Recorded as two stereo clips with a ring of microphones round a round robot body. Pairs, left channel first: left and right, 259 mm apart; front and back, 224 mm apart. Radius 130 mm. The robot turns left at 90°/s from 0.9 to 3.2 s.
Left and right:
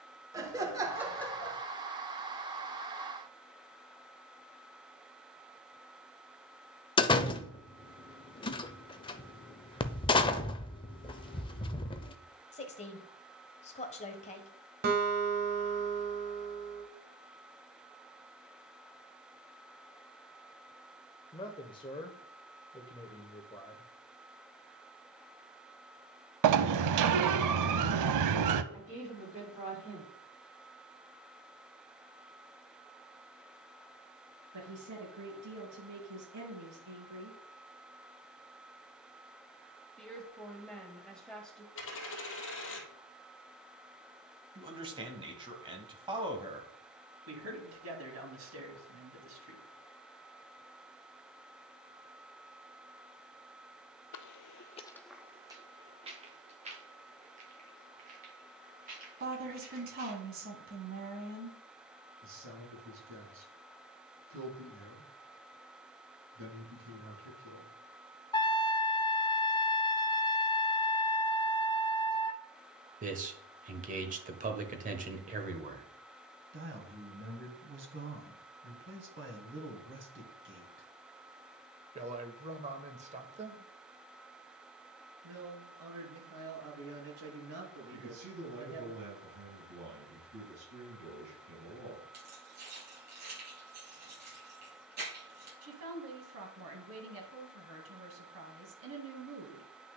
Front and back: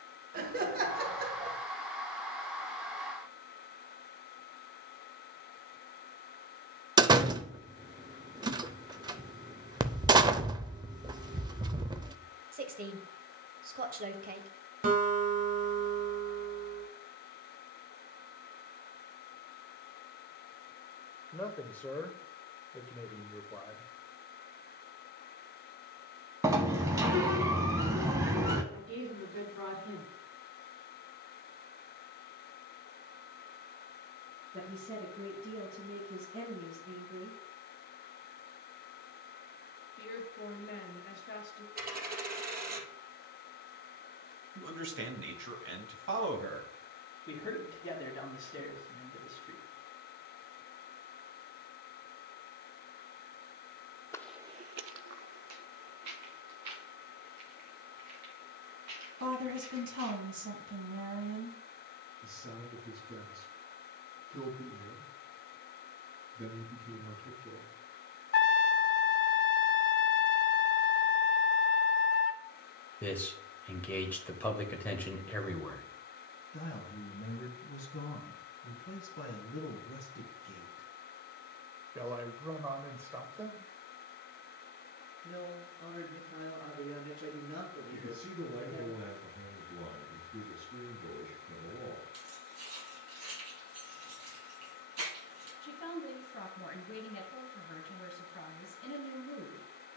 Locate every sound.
0.3 s laughter: 160° right, 1.5 m; by 1.6 s 140° left, 1.5 m
7.0 s a door slam: 135° left, 0.5 m
12.5 s a woman speaking: 145° left, 1.3 m
14.8 s a guitar: 135° right, 1.1 m
21.3 s a man speaking: 70° left, 0.9 m
26.4 s a sliding door: 100° right, 0.6 m
28.7 s a woman speaking: 150° right, 5.5 m
34.5 s a woman speaking: 115° right, 4.5 m
40.0 s a woman speaking: 5° left, 1.7 m
41.8 s a dropped coin: 130° left, 2 m
44.5 s a man speaking: 160° right, 1.6 m
47.3 s a man speaking: 75° right, 3 m
54.1 s footsteps: 75° left, 0.7 m; by 60.2 s 150° right, 6 m
59.2 s a woman speaking: 140° right, 2.5 m
62.2 s a man speaking: 125° right, 4 m
68.3 s a trumpet: 20° left, 0.9 m
73.0 s a man speaking: 75° right, 1.3 m
76.5 s a man speaking: 55° right, 2 m
82.0 s a man speaking: 115° right, 1.2 m
85.2 s a man speaking: 120° right, 4.5 m
87.9 s a man speaking: 100° right, 5.5 m
92.1 s keys jangling: 145° right, 5.5 m
95.6 s a woman speaking: 65° right, 2.5 m